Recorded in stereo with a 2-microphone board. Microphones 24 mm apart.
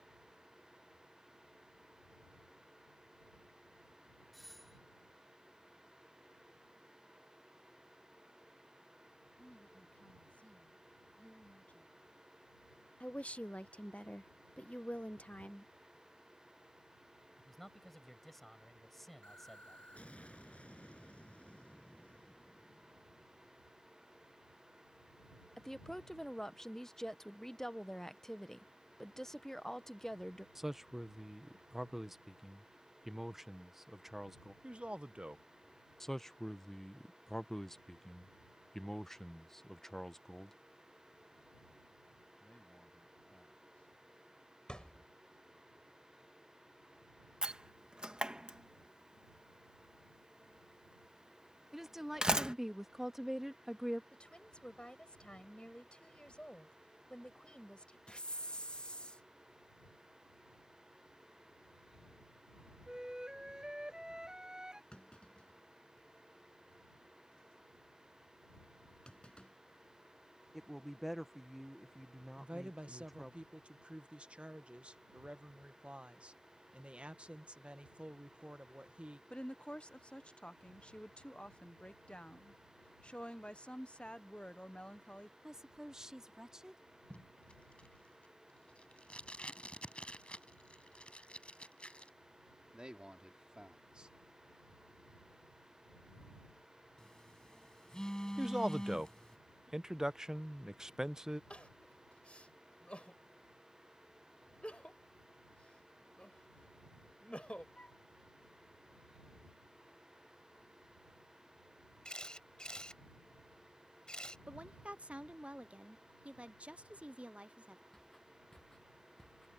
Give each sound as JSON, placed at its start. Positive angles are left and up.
{"t": 4.3, "sound": "a doorbell", "side_deg": 5}
{"t": 9.4, "sound": "a woman speaking", "side_deg": 75}
{"t": 13.0, "sound": "a woman speaking", "side_deg": 75}
{"t": 17.4, "sound": "a man speaking", "side_deg": 5}
{"t": 19.2, "sound": "an explosion", "side_deg": 65}
{"t": 25.6, "sound": "a woman speaking", "side_deg": 20}
{"t": 30.6, "sound": "a man speaking", "side_deg": -10}
{"t": 34.6, "sound": "a man speaking", "side_deg": -60}
{"t": 36.0, "sound": "a man speaking", "side_deg": 15}
{"t": 42.4, "sound": "a man speaking", "side_deg": 80}
{"t": 44.7, "sound": "a thud", "side_deg": 40}
{"t": 47.4, "sound": "a door slam", "side_deg": -45}
{"t": 51.7, "sound": "a woman speaking", "side_deg": -15}
{"t": 54.1, "sound": "a woman speaking", "side_deg": 50}
{"t": 58.1, "sound": "a hiss", "side_deg": 50}
{"t": 62.9, "sound": "a flute", "side_deg": -35}
{"t": 64.9, "sound": "a clunk", "side_deg": 45}
{"t": 70.5, "sound": "a woman speaking", "side_deg": -5}
{"t": 72.4, "sound": "a woman speaking", "side_deg": -60}
{"t": 79.3, "sound": "a woman speaking", "side_deg": 55}
{"t": 85.4, "sound": "a woman speaking", "side_deg": -30}
{"t": 87.1, "sound": "tape being pulled", "side_deg": 55}
{"t": 92.7, "sound": "a man speaking", "side_deg": -45}
{"t": 97.0, "sound": "a phone buzzing", "side_deg": 25}
{"t": 98.4, "sound": "a man speaking", "side_deg": -30}
{"t": 101.5, "sound": "crying", "side_deg": 55}
{"t": 107.8, "sound": "a flute", "side_deg": 75}
{"t": 112.0, "sound": "a camera shutter", "side_deg": 35}
{"t": 114.5, "sound": "a woman speaking", "side_deg": -65}
{"t": 117.9, "sound": "footsteps", "side_deg": 20}